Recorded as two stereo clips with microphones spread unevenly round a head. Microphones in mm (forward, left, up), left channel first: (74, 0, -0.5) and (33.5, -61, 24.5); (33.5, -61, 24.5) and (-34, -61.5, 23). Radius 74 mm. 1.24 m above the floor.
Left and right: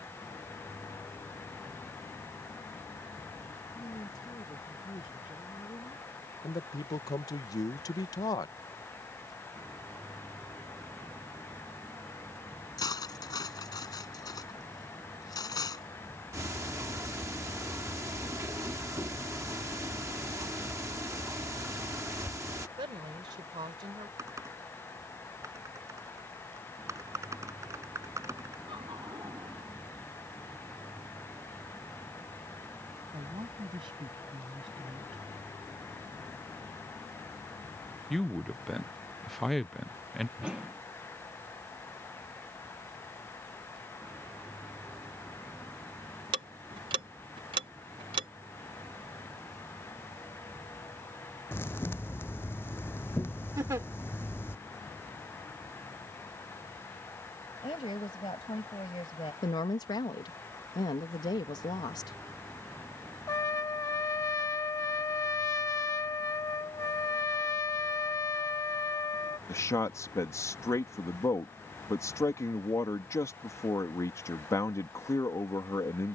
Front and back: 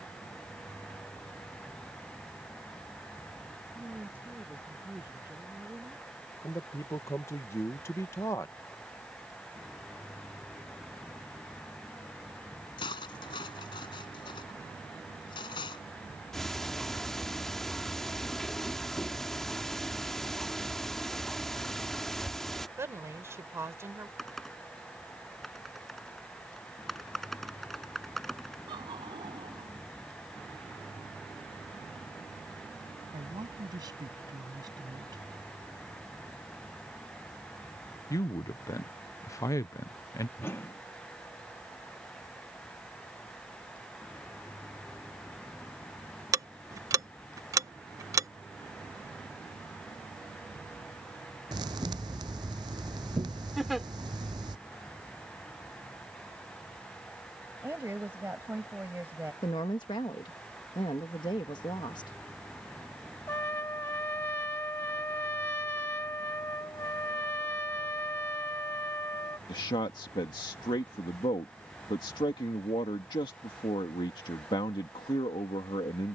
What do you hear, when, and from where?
3.8 s a woman speaking: 105° left
6.4 s a man speaking: 65° left
12.8 s cutlery clinking: 30° left
16.3 s ticking: 80° right
22.8 s a woman speaking: 130° right
24.2 s typing on a keyboard: 85° right
28.7 s laughter: 175° left
33.1 s a man speaking: 165° right
38.1 s a man speaking: 10° right
40.4 s a whoosh: 50° right
46.3 s ticking: 150° right
51.5 s a thud: 130° left
53.6 s a giggle: 90° right
57.6 s a woman speaking: 105° left
59.4 s a woman speaking: 45° left
63.3 s a trumpet: 15° left
69.5 s a man speaking: 10° left